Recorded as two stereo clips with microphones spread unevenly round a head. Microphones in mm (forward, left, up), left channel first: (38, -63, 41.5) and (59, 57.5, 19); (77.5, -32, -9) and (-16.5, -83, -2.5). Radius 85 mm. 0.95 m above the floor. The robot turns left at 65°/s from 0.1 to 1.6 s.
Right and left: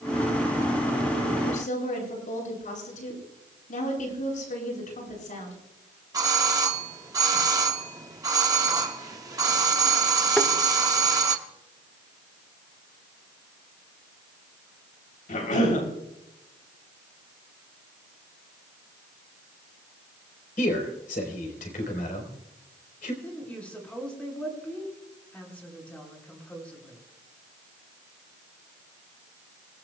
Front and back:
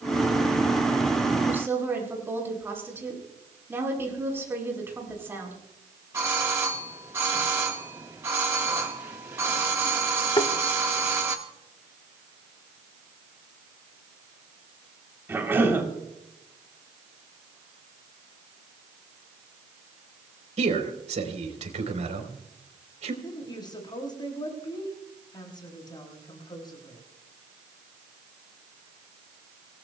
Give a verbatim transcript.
For silver and for gold you prostitute, now it behooves for you the trumpet sound. Here, said he to Cucumetto. Didn't you suppose they would be? Answered Adela composedly.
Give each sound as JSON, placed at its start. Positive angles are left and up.
{"t": 1.5, "sound": "a woman speaking", "azimuth_deg": -75, "distance_m": 9.0}
{"t": 6.1, "sound": "a doorbell", "azimuth_deg": 135, "distance_m": 1.3}
{"t": 10.4, "sound": "a thud", "azimuth_deg": -20, "distance_m": 1.5}
{"t": 15.3, "sound": "a cough", "azimuth_deg": -85, "distance_m": 3.0}
{"t": 20.6, "sound": "a man speaking", "azimuth_deg": -140, "distance_m": 4.0}
{"t": 23.2, "sound": "a woman speaking", "azimuth_deg": -20, "distance_m": 9.0}